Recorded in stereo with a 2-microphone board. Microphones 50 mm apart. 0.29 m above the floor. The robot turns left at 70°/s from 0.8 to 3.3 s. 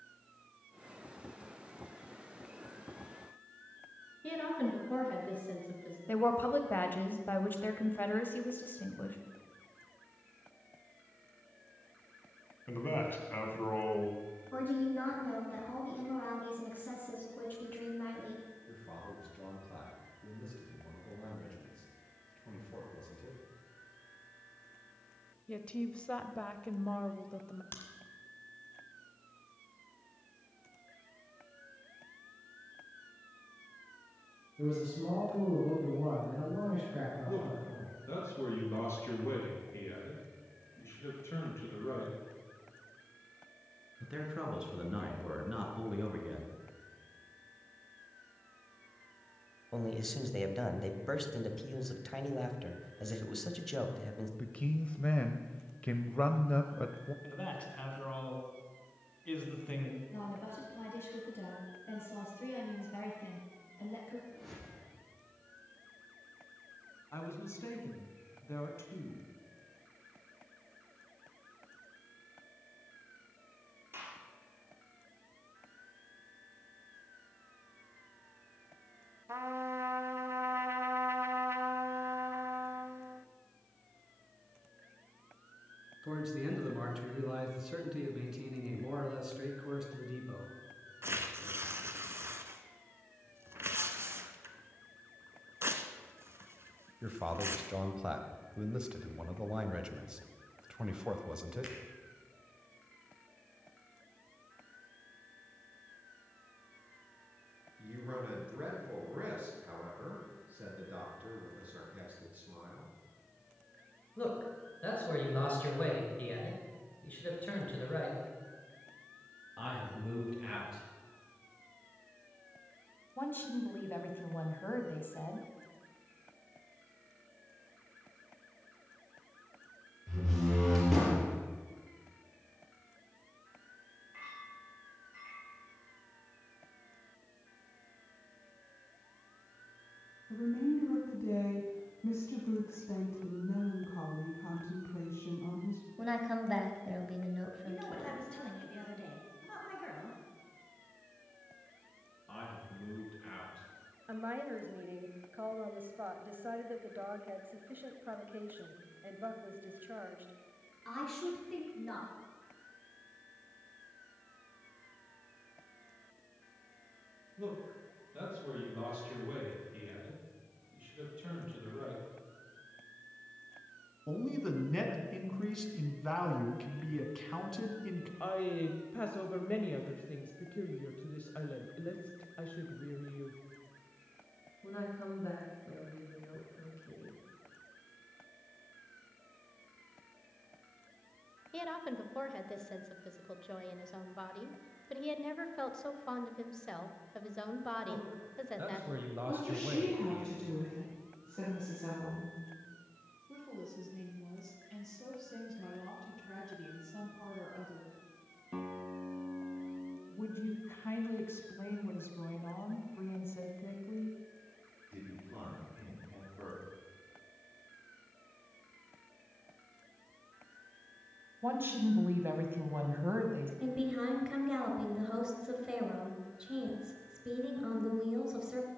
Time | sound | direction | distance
4.2 | a woman speaking | 30° left (ahead or behind) | 4.5 m
6.1 | a woman speaking | 40° left (ahead or behind) | 1.7 m
12.7 | a man speaking | 40° left (ahead or behind) | 2.5 m
14.5 | a woman speaking | 40° left (ahead or behind) | 4 m
18.7 | a man speaking | 20° left (ahead or behind) | 5.5 m
25.5 | a woman speaking | 20° left (ahead or behind) | 0.9 m
27.7 | a crack | 45° left (ahead or behind) | 1.7 m
34.6 | a man speaking | 10° right (ahead or behind) | 7.5 m
37.3 | a man speaking | 60° left (ahead or behind) | 5 m
44.0 | a man speaking | 15° right (ahead or behind) | 3 m
49.7 | a man speaking | 5° left (ahead or behind) | 1.7 m
54.4 | a man speaking | 25° left (ahead or behind) | 0.9 m
57.2 | a man speaking | 25° left (ahead or behind) | 3 m
60.1 | a woman speaking | 50° left (ahead or behind) | 6 m
64.3 | a whoosh | centre (ahead or behind) | 8 m
67.1 | a woman speaking | 60° left (ahead or behind) | 2.5 m
73.9 | a gunshot | 45° right (ahead or behind) | 4.5 m
79.3 | a trumpet | 60° right (ahead or behind) | 0.9 m
86.0 | a man speaking | 10° right (ahead or behind) | 3.5 m
91.0 | tearing paper | 55° right (ahead or behind) | 1.2 m
97.0 | a man speaking | 20° right (ahead or behind) | 1.3 m
101.6 | a finger snap | 15° right (ahead or behind) | 2.5 m
107.8 | a man speaking | 30° right (ahead or behind) | 4.5 m
114.2 | a man speaking | 30° left (ahead or behind) | 4.5 m
119.6 | a man speaking | 15° right (ahead or behind) | 6.5 m
123.2 | a woman speaking | 40° left (ahead or behind) | 2 m
130.1 | a door slam | centre (ahead or behind) | 5 m
134.1 | a clink | 25° right (ahead or behind) | 9 m
140.3 | a woman speaking | 60° left (ahead or behind) | 1.9 m
146.0 | a woman speaking | 5° right (ahead or behind) | 2.5 m
147.6 | a woman speaking | 20° left (ahead or behind) | 5 m
152.3 | a man speaking | 20° left (ahead or behind) | 5 m
154.1 | a woman speaking | 40° right (ahead or behind) | 1.5 m
160.8 | a woman speaking | 5° left (ahead or behind) | 5 m
167.4 | a man speaking | 25° right (ahead or behind) | 8 m
174.1 | a man speaking | 10° left (ahead or behind) | 2.5 m
178.2 | a woman speaking | 30° left (ahead or behind) | 1.2 m
184.6 | a woman speaking | 65° left (ahead or behind) | 3.5 m
191.5 | a woman speaking | 10° left (ahead or behind) | 1.1 m
197.8 | a man speaking | 40° right (ahead or behind) | 1.9 m
199.3 | a woman speaking | centre (ahead or behind) | 5.5 m
203.3 | a woman speaking | 5° left (ahead or behind) | 5 m
208.5 | a guitar | 20° right (ahead or behind) | 1.5 m
210.1 | a woman speaking | 50° left (ahead or behind) | 2 m
214.9 | a man speaking | 35° right (ahead or behind) | 6.5 m
221.4 | a woman speaking | 50° right (ahead or behind) | 2 m
223.6 | a woman speaking | 15° right (ahead or behind) | 3.5 m